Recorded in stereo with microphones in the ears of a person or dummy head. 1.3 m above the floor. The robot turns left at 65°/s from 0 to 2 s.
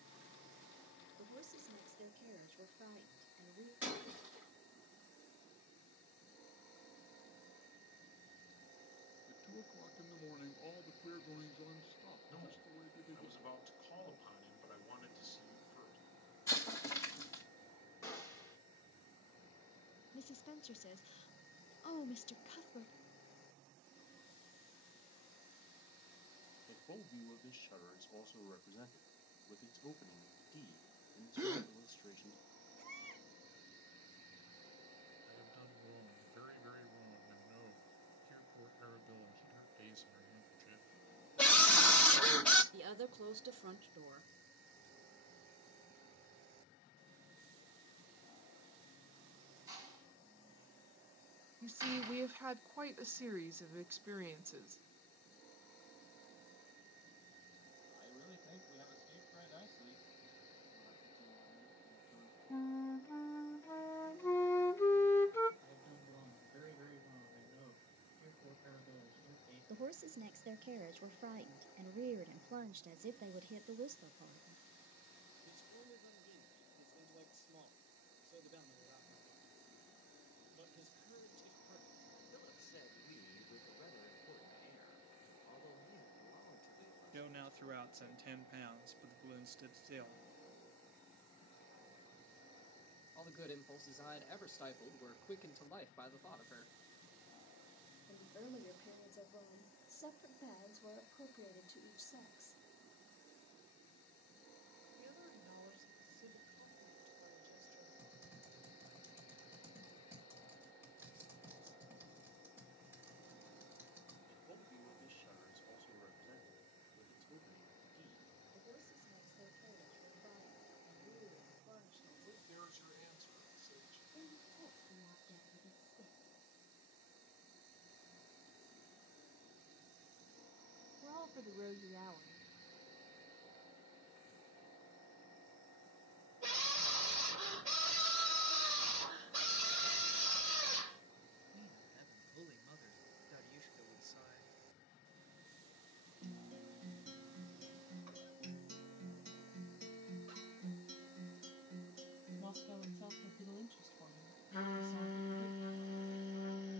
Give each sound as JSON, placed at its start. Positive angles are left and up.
{"t": 1.2, "sound": "a woman speaking", "azimuth_deg": -85, "distance_m": 1.7}
{"t": 3.8, "sound": "breaking glass", "side_deg": -5, "distance_m": 7.5}
{"t": 9.3, "sound": "a man speaking", "side_deg": 30, "distance_m": 0.6}
{"t": 12.3, "sound": "a man speaking", "side_deg": 30, "distance_m": 3.0}
{"t": 16.5, "sound": "an explosion", "side_deg": 20, "distance_m": 1.8}
{"t": 18.0, "sound": "a gunshot", "side_deg": 20, "distance_m": 2.0}
{"t": 20.1, "sound": "a woman speaking", "side_deg": 35, "distance_m": 0.5}
{"t": 26.7, "sound": "a man speaking", "side_deg": 20, "distance_m": 1.1}
{"t": 31.4, "sound": "a gasp", "side_deg": -10, "distance_m": 0.7}
{"t": 32.8, "sound": "a baby crying", "side_deg": -50, "distance_m": 3.0}
{"t": 35.3, "sound": "a man speaking", "side_deg": -75, "distance_m": 1.2}
{"t": 41.4, "sound": "a scream", "side_deg": 10, "distance_m": 2.0}
{"t": 42.7, "sound": "a woman speaking", "side_deg": -55, "distance_m": 0.6}
{"t": 49.7, "sound": "a door slam", "side_deg": -15, "distance_m": 5.0}
{"t": 51.6, "sound": "a woman speaking", "side_deg": -10, "distance_m": 0.6}
{"t": 57.9, "sound": "a man speaking", "side_deg": 25, "distance_m": 8.5}
{"t": 62.5, "sound": "a flute", "side_deg": 15, "distance_m": 0.6}
{"t": 65.6, "sound": "a man speaking", "side_deg": -5, "distance_m": 6.5}
{"t": 69.7, "sound": "a woman speaking", "side_deg": -40, "distance_m": 0.6}
{"t": 75.4, "sound": "a man speaking", "side_deg": -30, "distance_m": 2.0}
{"t": 82.3, "sound": "a woman speaking", "side_deg": 50, "distance_m": 1.1}
{"t": 87.1, "sound": "a man speaking", "side_deg": -40, "distance_m": 0.6}
{"t": 93.2, "sound": "a man speaking", "side_deg": 10, "distance_m": 1.0}
{"t": 98.1, "sound": "a woman speaking", "side_deg": 15, "distance_m": 2.0}
{"t": 105.0, "sound": "a woman speaking", "side_deg": -60, "distance_m": 2.0}
{"t": 108.0, "sound": "typing on a keyboard", "side_deg": -10, "distance_m": 2.5}
{"t": 114.3, "sound": "a man speaking", "side_deg": -5, "distance_m": 5.5}
{"t": 118.5, "sound": "a woman speaking", "side_deg": -25, "distance_m": 4.5}
{"t": 122.5, "sound": "a woman speaking", "side_deg": -40, "distance_m": 4.5}
{"t": 124.1, "sound": "a woman speaking", "side_deg": 30, "distance_m": 5.5}
{"t": 131.0, "sound": "a woman speaking", "side_deg": -20, "distance_m": 0.7}
{"t": 136.4, "sound": "a scream", "side_deg": -30, "distance_m": 5.0}
{"t": 141.5, "sound": "a man speaking", "side_deg": -70, "distance_m": 1.1}
{"t": 146.2, "sound": "a guitar", "side_deg": -30, "distance_m": 2.5}
{"t": 152.4, "sound": "a woman speaking", "side_deg": 25, "distance_m": 7.0}
{"t": 154.5, "sound": "a trumpet", "side_deg": 25, "distance_m": 3.0}